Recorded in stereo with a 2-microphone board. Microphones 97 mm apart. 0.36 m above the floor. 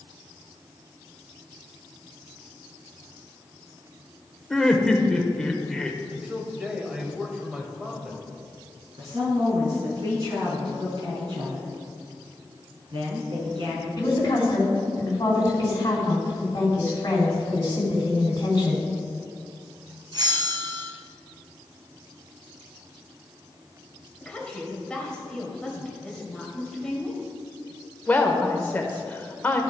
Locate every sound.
4.5 s laughter: 5° left (ahead or behind), 0.8 m
6.1 s a man speaking: 10° right (ahead or behind), 1.4 m
9.0 s a woman speaking: 50° right (ahead or behind), 3 m
14.0 s a woman speaking: 35° left (ahead or behind), 2.5 m
20.1 s a bell: 50° right (ahead or behind), 1.5 m
24.2 s a woman speaking: 10° left (ahead or behind), 1.5 m
28.1 s a woman speaking: 15° left (ahead or behind), 0.9 m